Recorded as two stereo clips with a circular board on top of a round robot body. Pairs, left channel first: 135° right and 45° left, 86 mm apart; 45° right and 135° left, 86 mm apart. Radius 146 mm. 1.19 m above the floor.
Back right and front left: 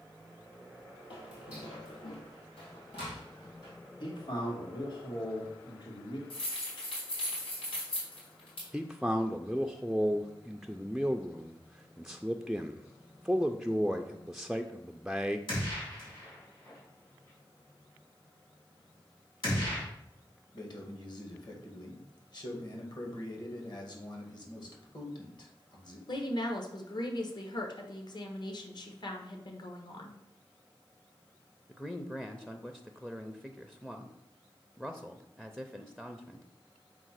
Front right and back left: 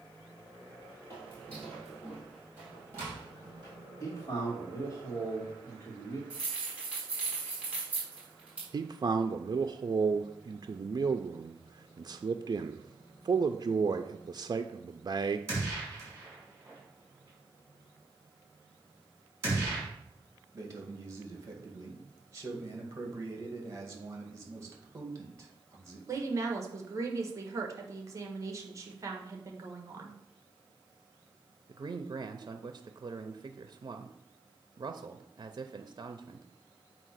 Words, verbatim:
Heat found a little hole into the mill. Heat found a little hole into the mill room and slipped in, full of joy at the sight of the bag Beethoven used it effectively. Chopin appropriated it as one of his most potent auxiliaries. Lady Malice was grievously hurt at the examination she found had been going on. The green branch on which the glittering figure swung rustled as if in astonishment.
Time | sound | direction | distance
1.1 | footsteps | 105° right | 2.5 m
4.0 | a man speaking | 100° right | 1.7 m
6.3 | keys jangling | 150° right | 3 m
8.7 | a man speaking | 130° left | 0.5 m
15.5 | a gunshot | 170° right | 3.5 m
20.5 | a man speaking | 170° right | 2 m
26.1 | a woman speaking | 170° right | 1.2 m
31.7 | a man speaking | 140° left | 0.7 m